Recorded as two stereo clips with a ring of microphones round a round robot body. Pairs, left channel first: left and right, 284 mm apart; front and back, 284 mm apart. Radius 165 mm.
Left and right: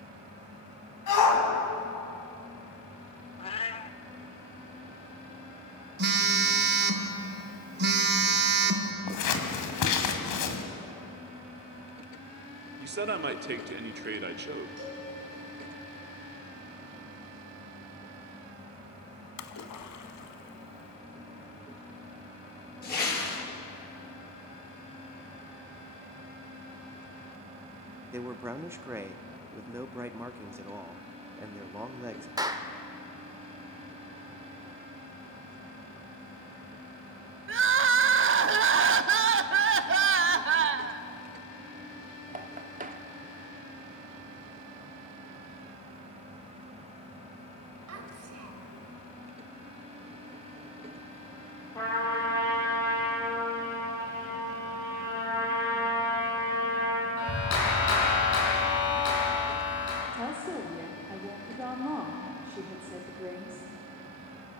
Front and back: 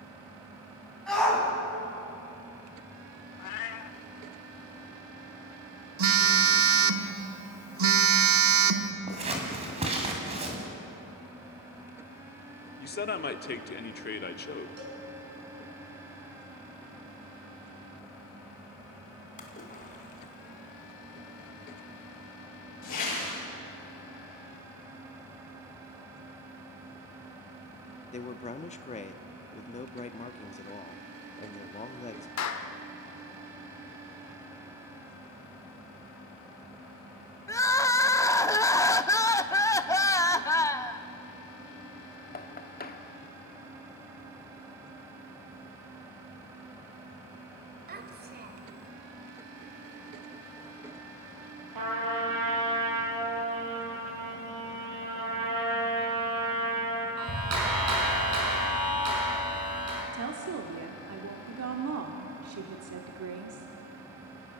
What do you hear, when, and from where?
1.1 s a shout: 90° left, 4.5 m
3.4 s a cat meowing: 20° left, 0.7 m
6.0 s a phone buzzing: 145° right, 1.2 m
9.1 s scissors: 110° left, 2 m
12.8 s a man speaking: 45° right, 1.0 m
14.8 s a cowbell: 130° right, 5.5 m
19.4 s a splash: 65° left, 1.4 m
22.8 s a whoosh: 35° left, 7.5 m
28.1 s a man speaking: 20° right, 0.7 m
32.4 s a clap: 15° right, 1.2 m
37.5 s crying: 75° right, 0.7 m
42.4 s knocking: 40° right, 1.1 m
47.9 s a child speaking: 125° right, 1.9 m
51.8 s a trumpet: 170° left, 5.5 m
57.2 s a clap: 140° left, 5 m
60.1 s a woman speaking: 170° right, 1.3 m